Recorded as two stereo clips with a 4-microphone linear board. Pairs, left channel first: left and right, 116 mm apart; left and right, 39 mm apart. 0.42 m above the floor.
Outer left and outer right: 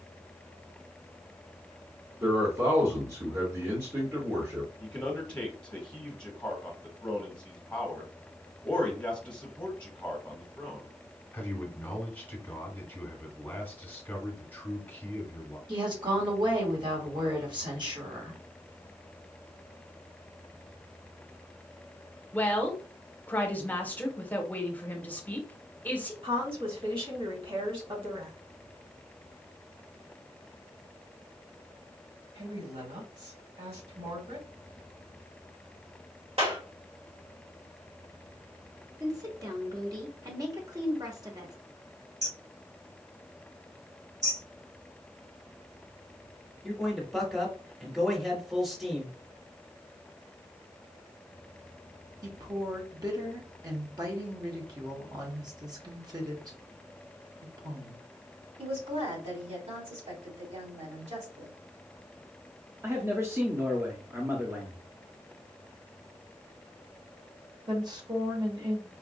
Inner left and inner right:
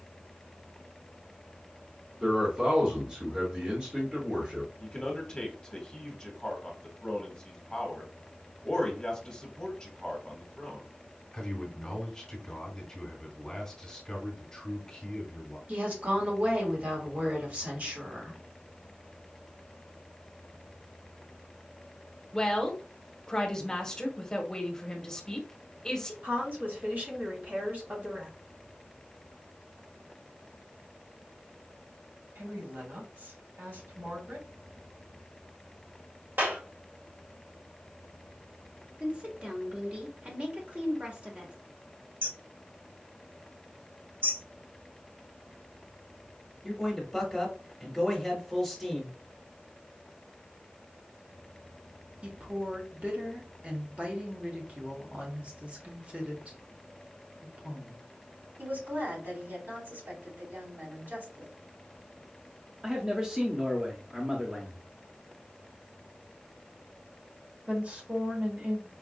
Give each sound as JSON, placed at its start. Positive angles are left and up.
{"t": 2.2, "sound": "a man speaking", "side_deg": -30, "distance_m": 1.4}
{"t": 4.8, "sound": "a man speaking", "side_deg": 10, "distance_m": 1.3}
{"t": 11.3, "sound": "a man speaking", "side_deg": 15, "distance_m": 1.4}
{"t": 15.7, "sound": "a woman speaking", "side_deg": -40, "distance_m": 1.7}
{"t": 22.3, "sound": "a woman speaking", "side_deg": 15, "distance_m": 0.9}
{"t": 26.2, "sound": "a woman speaking", "side_deg": -50, "distance_m": 1.9}
{"t": 32.4, "sound": "a woman speaking", "side_deg": -65, "distance_m": 2.5}
{"t": 36.4, "sound": "a clap", "side_deg": -55, "distance_m": 1.8}
{"t": 39.0, "sound": "a woman speaking", "side_deg": -30, "distance_m": 1.2}
{"t": 42.2, "sound": "hammering", "side_deg": -80, "distance_m": 2.5}
{"t": 46.6, "sound": "a man speaking", "side_deg": 0, "distance_m": 1.5}
{"t": 52.2, "sound": "a woman speaking", "side_deg": -35, "distance_m": 1.0}
{"t": 58.6, "sound": "a woman speaking", "side_deg": -65, "distance_m": 3.0}
{"t": 62.8, "sound": "a man speaking", "side_deg": -25, "distance_m": 0.8}
{"t": 67.7, "sound": "a woman speaking", "side_deg": -35, "distance_m": 1.2}